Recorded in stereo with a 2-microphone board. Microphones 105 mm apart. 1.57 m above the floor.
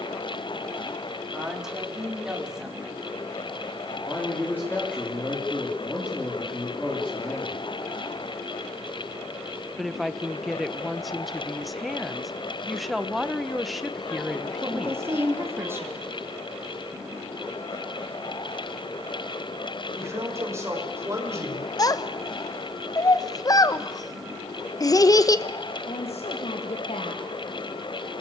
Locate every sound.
1.3 s a woman speaking: 5° right (ahead or behind), 4.5 m
4.1 s a man speaking: 20° left (ahead or behind), 4 m
9.8 s a woman speaking: centre (ahead or behind), 1.1 m
14.6 s a woman speaking: 20° right (ahead or behind), 2.5 m
19.9 s a woman speaking: 25° right (ahead or behind), 5 m
21.8 s a child speaking: 35° left (ahead or behind), 0.8 m
25.9 s a woman speaking: 75° left (ahead or behind), 2.5 m